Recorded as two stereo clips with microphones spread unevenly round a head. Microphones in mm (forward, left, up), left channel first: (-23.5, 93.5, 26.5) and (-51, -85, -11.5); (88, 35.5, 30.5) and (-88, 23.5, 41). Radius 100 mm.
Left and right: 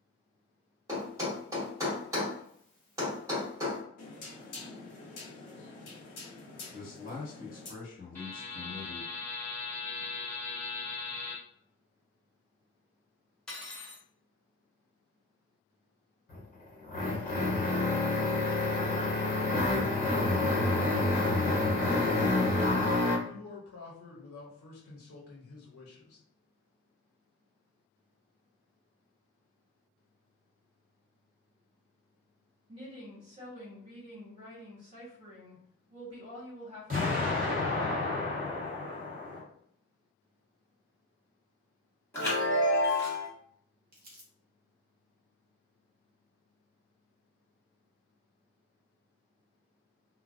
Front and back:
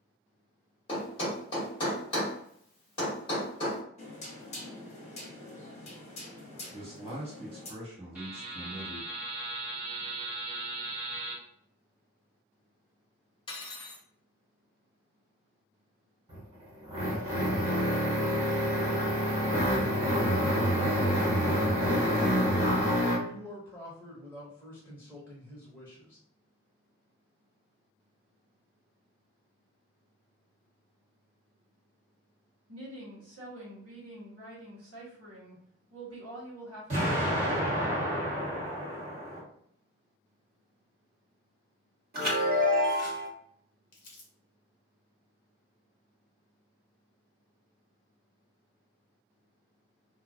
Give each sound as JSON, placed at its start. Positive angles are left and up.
{"t": 0.9, "sound": "a thud", "azimuth_deg": -20, "distance_m": 1.0}
{"t": 4.0, "sound": "knocking", "azimuth_deg": 55, "distance_m": 1.0}
{"t": 6.7, "sound": "a man speaking", "azimuth_deg": 125, "distance_m": 1.5}
{"t": 8.2, "sound": "a buzzer", "azimuth_deg": 115, "distance_m": 1.2}
{"t": 13.5, "sound": "cutlery clinking", "azimuth_deg": 35, "distance_m": 0.5}
{"t": 16.3, "sound": "a drill", "azimuth_deg": 120, "distance_m": 1.6}
{"t": 23.3, "sound": "a man speaking", "azimuth_deg": 85, "distance_m": 0.8}
{"t": 32.7, "sound": "a woman speaking", "azimuth_deg": -165, "distance_m": 1.3}
{"t": 36.9, "sound": "an explosion", "azimuth_deg": -140, "distance_m": 1.3}
{"t": 42.1, "sound": "a chime", "azimuth_deg": 150, "distance_m": 1.4}
{"t": 43.9, "sound": "crumpling", "azimuth_deg": -45, "distance_m": 0.6}